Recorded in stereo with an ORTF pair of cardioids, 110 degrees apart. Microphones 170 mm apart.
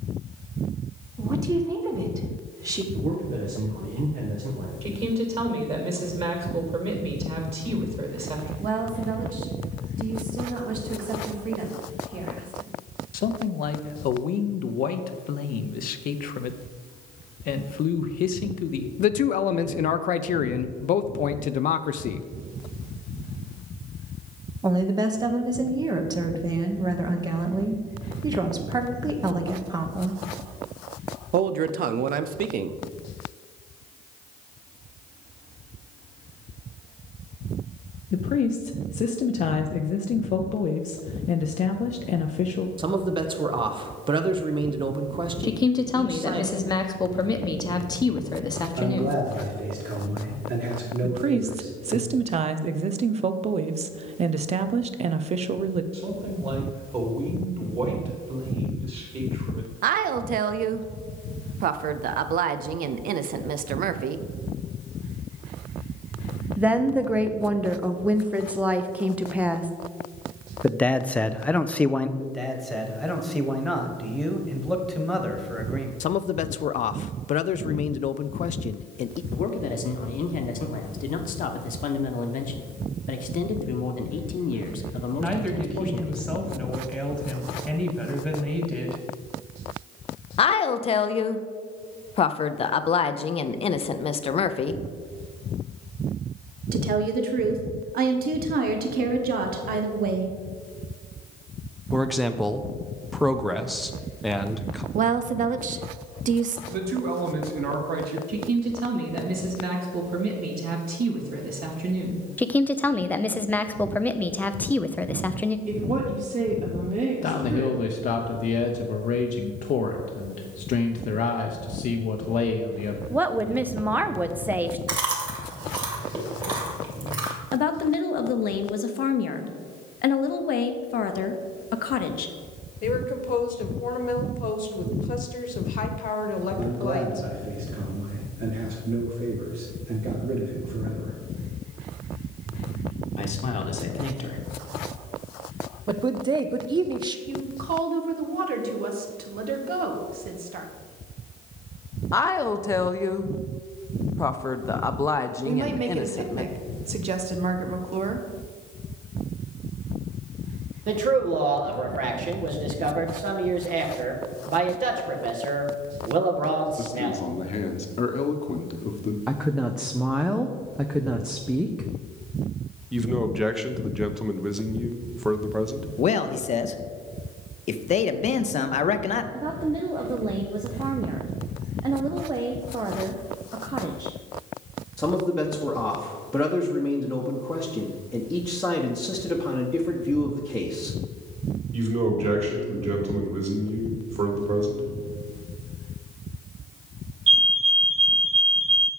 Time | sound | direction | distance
1.2 | a woman speaking | 20° right | 1.7 m
2.9 | a man speaking | 55° right | 1.6 m
4.8 | a woman speaking | 35° right | 3 m
8.6 | a woman speaking | 55° right | 3 m
13.1 | a man speaking | 60° left | 0.9 m
19.0 | a man speaking | 50° left | 0.5 m
24.6 | a woman speaking | 25° right | 1.2 m
31.3 | a man speaking | 60° right | 0.6 m
38.1 | a woman speaking | 45° left | 0.8 m
42.8 | a man speaking | 30° right | 1.1 m
45.4 | a woman speaking | 25° left | 1.1 m
48.8 | a man speaking | 65° right | 3 m
51.0 | a woman speaking | 40° right | 0.7 m
55.9 | a man speaking | 35° right | 3 m
59.8 | a woman speaking | 60° right | 0.6 m
66.6 | a woman speaking | 10° right | 0.9 m
70.6 | a man speaking | 10° left | 0.6 m
72.2 | a man speaking | straight ahead | 1.7 m
76.0 | a man speaking | 45° left | 0.5 m
79.3 | a man speaking | 55° left | 1.3 m
85.2 | a woman speaking | 5° right | 1.8 m
90.4 | a woman speaking | 35° left | 0.7 m
96.7 | a woman speaking | 60° right | 1.3 m
101.9 | a man speaking | straight ahead | 0.6 m
105.0 | a woman speaking | 50° right | 0.8 m
106.7 | a man speaking | 70° right | 2.0 m
108.3 | a woman speaking | 60° right | 2.5 m
112.4 | a woman speaking | 10° left | 0.7 m
115.7 | a woman speaking | 45° right | 2.5 m
117.2 | a man speaking | 50° left | 0.9 m
123.1 | a woman speaking | 10° right | 0.8 m
124.9 | chewing | 25° right | 2.5 m
127.5 | a woman speaking | 60° left | 1.1 m
132.8 | a woman speaking | 55° left | 1.5 m
136.6 | a man speaking | 60° right | 2.5 m
143.2 | a man speaking | 40° left | 1.3 m
145.9 | a woman speaking | 25° right | 0.8 m
147.3 | a woman speaking | 60° right | 1.7 m
152.1 | a woman speaking | 15° left | 0.5 m
155.4 | a woman speaking | 40° right | 1.1 m
160.9 | a man speaking | 50° right | 1.8 m
166.8 | a man speaking | 40° left | 1.2 m
169.3 | a woman speaking | 5° right | 0.7 m
172.9 | a man speaking | 5° right | 1.0 m
176.0 | a man speaking | 45° left | 0.9 m
179.3 | a woman speaking | 25° right | 1.0 m
185.0 | a man speaking | 5° left | 1.2 m
191.7 | a man speaking | 40° right | 3 m
197.3 | a fire alarm | 30° right | 2 m